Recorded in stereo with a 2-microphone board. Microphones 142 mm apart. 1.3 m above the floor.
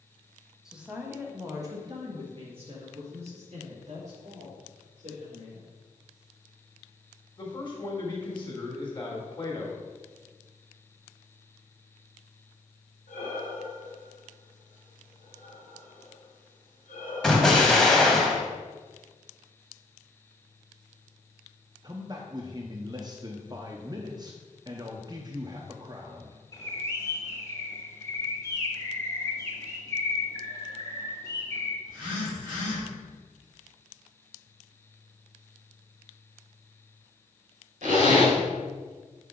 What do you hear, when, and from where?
0.7 s a woman speaking: 5° right (ahead or behind), 1.2 m; by 5.7 s 65° right (ahead or behind), 3 m
7.4 s a man speaking: 35° left (ahead or behind), 1.7 m
13.1 s breathing: 70° left (ahead or behind), 2 m
17.2 s an explosion: 5° left (ahead or behind), 1.1 m
21.8 s a man speaking: 30° right (ahead or behind), 0.6 m
26.5 s a bird: 25° left (ahead or behind), 1.3 m
31.8 s a phone buzzing: 35° right (ahead or behind), 3 m
37.8 s a zipper: 70° right (ahead or behind), 2.5 m